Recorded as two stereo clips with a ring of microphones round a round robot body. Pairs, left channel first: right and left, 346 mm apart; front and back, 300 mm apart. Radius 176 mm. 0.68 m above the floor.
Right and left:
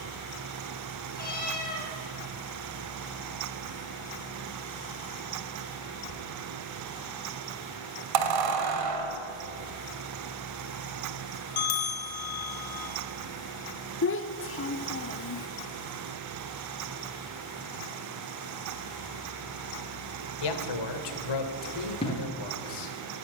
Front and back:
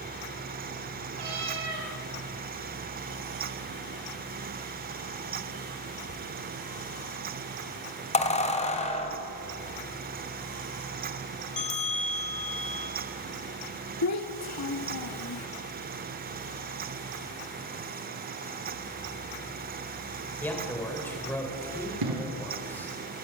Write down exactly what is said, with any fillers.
Afterwards, rotate the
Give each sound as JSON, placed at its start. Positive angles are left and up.
{"t": 1.1, "sound": "a cat meowing", "azimuth_deg": -155, "distance_m": 5.0}
{"t": 6.1, "sound": "a squeak", "azimuth_deg": 70, "distance_m": 3.0}
{"t": 11.6, "sound": "a bell", "azimuth_deg": -70, "distance_m": 2.5}
{"t": 14.0, "sound": "a child speaking", "azimuth_deg": -35, "distance_m": 1.2}
{"t": 20.4, "sound": "a man speaking", "azimuth_deg": -85, "distance_m": 3.0}
{"t": 22.0, "sound": "an explosion", "azimuth_deg": -165, "distance_m": 6.5}